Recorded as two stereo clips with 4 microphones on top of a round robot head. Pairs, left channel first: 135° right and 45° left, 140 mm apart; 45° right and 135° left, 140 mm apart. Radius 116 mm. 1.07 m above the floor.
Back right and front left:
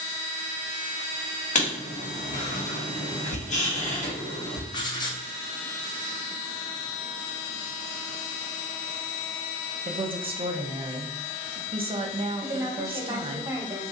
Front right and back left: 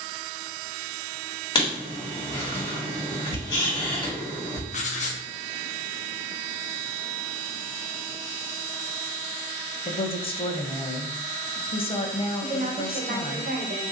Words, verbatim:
It was extraordinary. He saw it now for the first time.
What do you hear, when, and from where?
1.6 s writing: 100° right, 2 m
4.7 s writing: 75° right, 0.8 m
9.8 s a woman speaking: straight ahead, 0.8 m
12.4 s a woman speaking: 110° left, 0.9 m